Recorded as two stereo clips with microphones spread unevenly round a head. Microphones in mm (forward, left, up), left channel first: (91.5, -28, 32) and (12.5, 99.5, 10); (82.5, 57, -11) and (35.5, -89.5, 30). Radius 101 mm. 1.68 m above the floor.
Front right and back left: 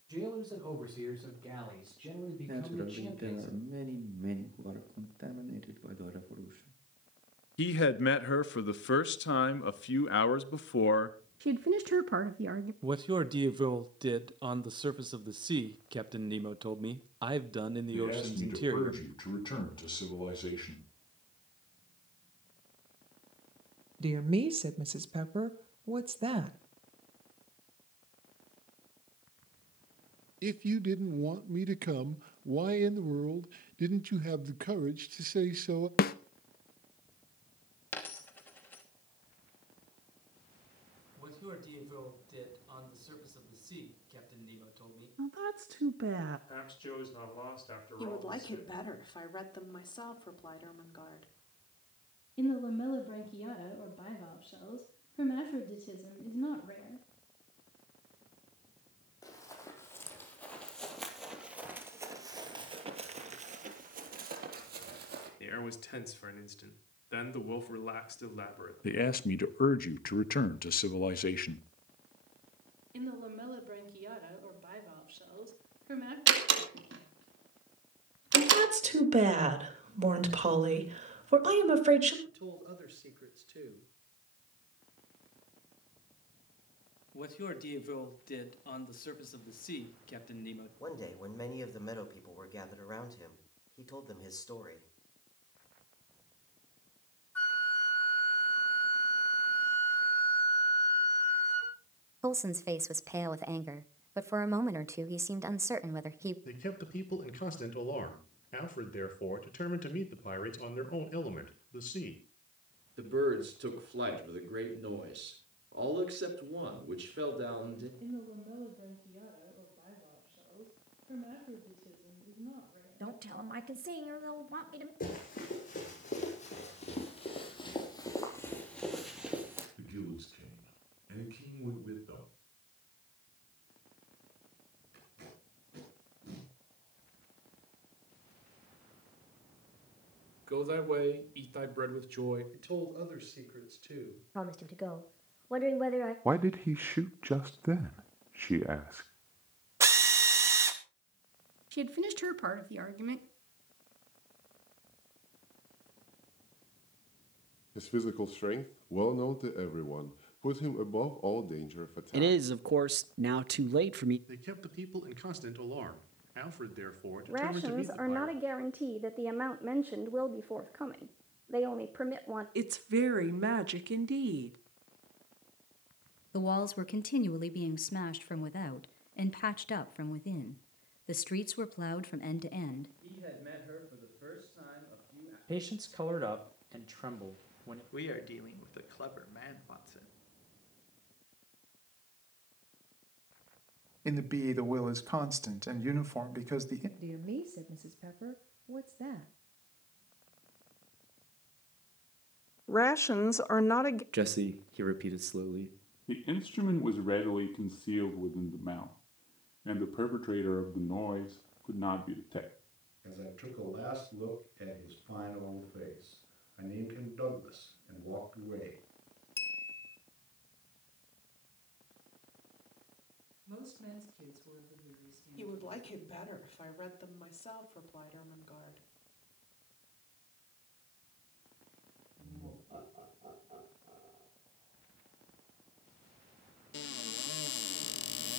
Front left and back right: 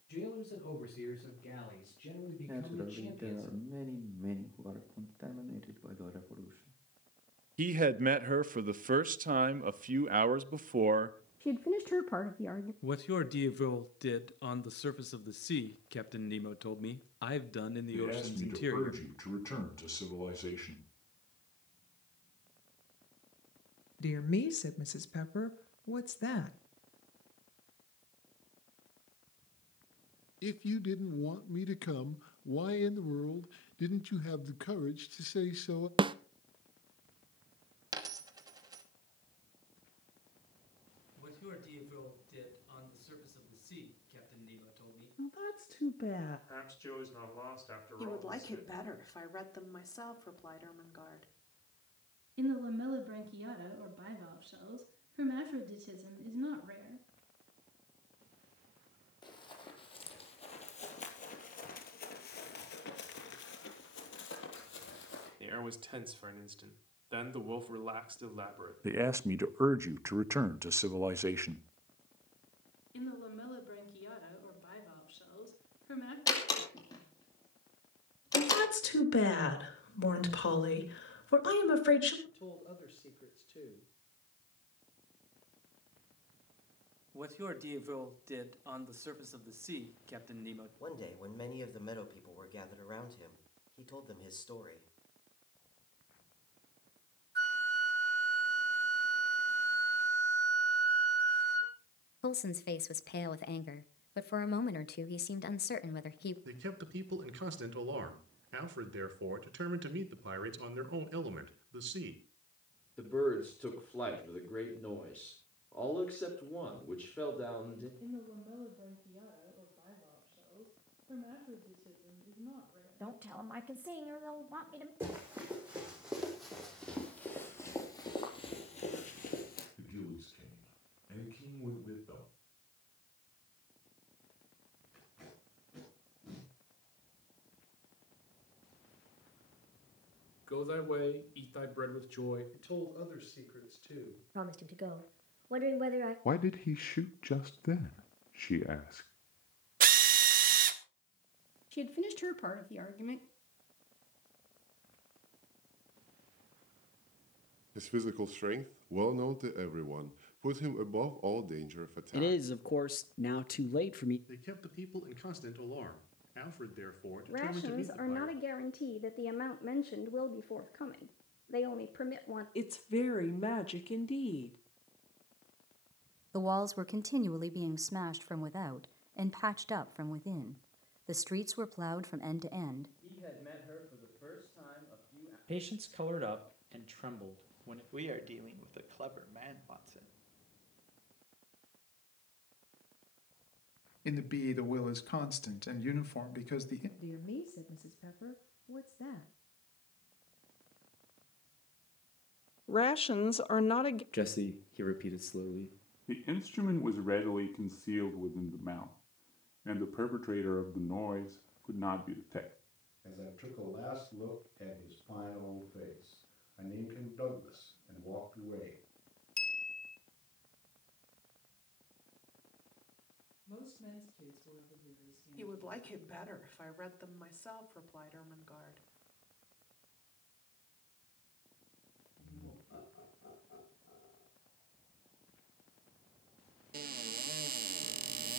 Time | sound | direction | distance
0.1 | a man speaking | 50° left | 8 m
2.5 | a man speaking | 175° left | 1.8 m
7.6 | a man speaking | 70° right | 0.8 m
11.4 | a woman speaking | 155° left | 0.6 m
12.8 | a man speaking | 60° left | 0.8 m
17.9 | a man speaking | straight ahead | 9.5 m
24.0 | a woman speaking | 65° left | 1.1 m
30.4 | a man speaking | 90° left | 0.7 m
36.0 | a snare drum | 55° right | 0.5 m
37.9 | a dropped coin | 115° right | 1.2 m
41.2 | a man speaking | 55° left | 7.5 m
45.2 | a woman speaking | 130° left | 0.9 m
46.5 | a man speaking | straight ahead | 8.5 m
48.0 | a woman speaking | straight ahead | 3 m
52.4 | a woman speaking | 125° right | 2.5 m
59.2 | running footsteps | 5° left | 4.5 m
65.4 | a man speaking | 50° right | 2.5 m
68.8 | a man speaking | 40° right | 1.0 m
72.9 | a woman speaking | 95° left | 4 m
76.3 | a door slam | 150° left | 2 m
78.3 | a woman speaking | 80° left | 3.5 m
82.2 | a man speaking | 135° left | 2.5 m
87.1 | a man speaking | 35° right | 2 m
90.8 | a man speaking | 10° left | 3.5 m
97.3 | a flute | 140° right | 3 m
102.2 | a woman speaking | 45° left | 1.1 m
106.5 | a man speaking | 115° right | 2 m
113.0 | a man speaking | 160° left | 3.5 m
118.0 | a woman speaking | straight behind | 3.5 m
123.0 | a woman speaking | 175° left | 1.3 m
125.0 | running footsteps | 35° right | 7 m
129.8 | a man speaking | 150° left | 8 m
134.9 | tape being pulled | 160° left | 9 m
140.5 | a man speaking | 105° left | 2.5 m
142.5 | a man speaking | 110° left | 5 m
144.3 | a woman speaking | 145° right | 1.3 m
146.2 | a man speaking | 45° left | 0.7 m
149.8 | a drill | 165° right | 0.5 m
151.7 | a woman speaking | 135° left | 1.3 m
157.8 | a man speaking | 110° right | 0.8 m
162.1 | a man speaking | 120° left | 0.6 m
164.3 | a man speaking | 120° left | 1.9 m
167.3 | a woman speaking | 40° left | 1.1 m
172.6 | a woman speaking | 135° left | 1.1 m
176.3 | a woman speaking | 45° right | 1.0 m
183.0 | a man speaking | 155° left | 3.5 m
185.5 | a man speaking | 165° right | 1.3 m
187.9 | a man speaking | 65° right | 1.9 m
194.1 | a man speaking | 50° left | 1.9 m
197.0 | a woman speaking | 95° left | 1.2 m
202.7 | a woman speaking | 15° left | 0.8 m
204.1 | a man speaking | 125° left | 1.0 m
206.1 | a man speaking | straight ahead | 1.6 m
213.0 | a man speaking | 145° left | 10 m
219.4 | a clink | 40° right | 0.5 m
223.5 | a woman speaking | 140° left | 8 m
225.4 | a woman speaking | 10° right | 3.5 m
232.2 | laughter | 75° left | 7 m
236.7 | a cupboard door | 75° right | 0.8 m